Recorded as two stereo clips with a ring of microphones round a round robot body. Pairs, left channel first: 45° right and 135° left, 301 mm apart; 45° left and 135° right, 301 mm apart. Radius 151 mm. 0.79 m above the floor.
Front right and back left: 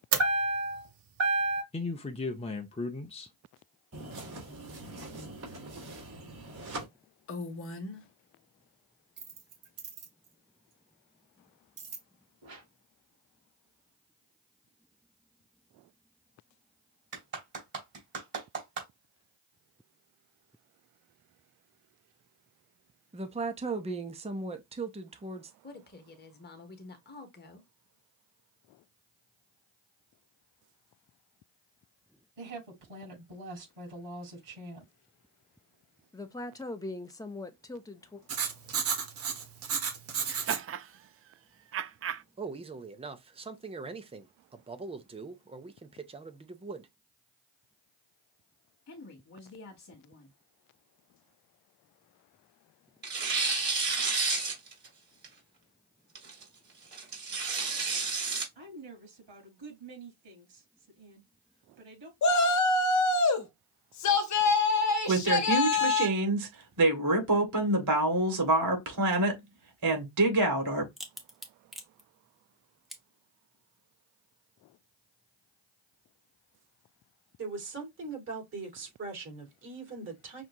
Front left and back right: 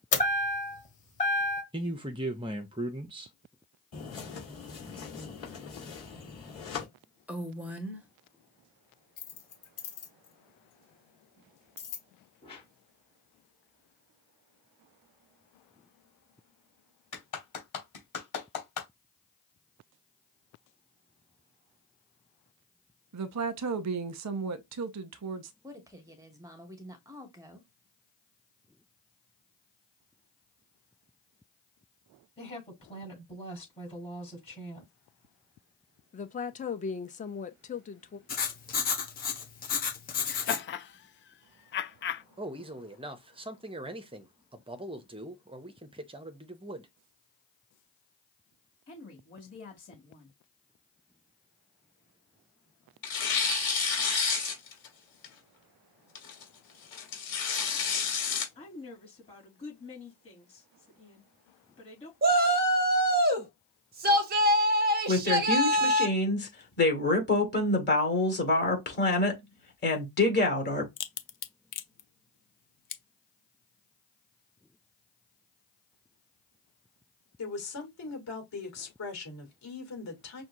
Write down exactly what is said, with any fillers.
Can you forgive my imprudence? Oh one. The plateau being somewhat tilted towards... What a pity it is, Mama, we did not all go. They have a planet blessed by the laws of chance. The plateau being somewhat tilted toward... Oh, easily enough. Something or anything. A bubble will do, or we can pitch out a bit of wood. Henry was the absent one. I'm nervous about a good many things, said Ian. But I don't... Woo! Selfish! With their huge machines, they rip open the bowels of our planet and dig out our... There was something about the expression of even the type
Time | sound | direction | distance
0.1 | a chime | 105° left | 0.7 m
1.7 | a man speaking | 85° right | 0.5 m
3.9 | a bird | 90° left | 3 m
7.3 | a woman speaking | 50° right | 1.1 m
9.2 | keys jangling | 75° left | 1.3 m
12.4 | a whoosh | 120° left | 4.5 m
17.1 | a clap | 80° left | 3 m
23.1 | a woman speaking | 155° right | 0.6 m
25.6 | a woman speaking | 65° right | 1.1 m
32.4 | a woman speaking | 115° left | 4.5 m
36.1 | a woman speaking | 20° left | 0.5 m
38.3 | writing | 100° left | 1.1 m
40.3 | laughter | 95° left | 0.5 m
42.4 | a man speaking | straight behind | 0.5 m
48.9 | a woman speaking | 15° right | 1.7 m
53.0 | tearing paper | 75° left | 2 m
58.5 | a woman speaking | 115° left | 4 m
62.2 | a shout | 75° right | 1.0 m
65.1 | a woman speaking | 105° left | 2 m
71.0 | a crack | 45° left | 0.7 m
77.4 | a woman speaking | 80° left | 2.5 m